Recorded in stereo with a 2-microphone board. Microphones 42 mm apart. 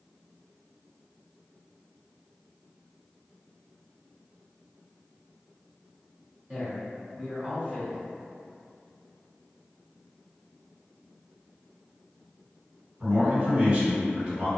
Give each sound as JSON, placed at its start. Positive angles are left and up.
{"t": 6.5, "sound": "a man speaking", "side_deg": -25, "distance_m": 1.7}
{"t": 13.0, "sound": "a man speaking", "side_deg": -25, "distance_m": 1.9}